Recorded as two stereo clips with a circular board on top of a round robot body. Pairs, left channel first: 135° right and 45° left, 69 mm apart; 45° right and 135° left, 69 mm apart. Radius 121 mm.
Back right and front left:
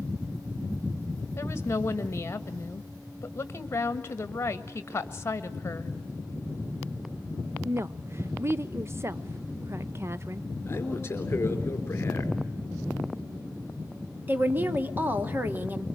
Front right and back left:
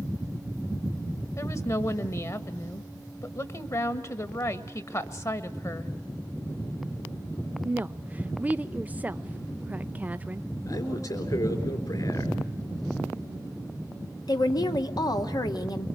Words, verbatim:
There was no one in the avenue, but looking round to the right, he caught sight of her. "No, read it yourself," cried Catherine. "I will tell her of your prayer." They were nearly all hurrying and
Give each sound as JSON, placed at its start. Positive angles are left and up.
{"t": 1.4, "sound": "a woman speaking", "azimuth_deg": -85, "distance_m": 1.8}
{"t": 7.7, "sound": "a woman speaking", "azimuth_deg": 75, "distance_m": 0.6}
{"t": 10.7, "sound": "a man speaking", "azimuth_deg": -75, "distance_m": 4.0}
{"t": 14.3, "sound": "a woman speaking", "azimuth_deg": -20, "distance_m": 1.6}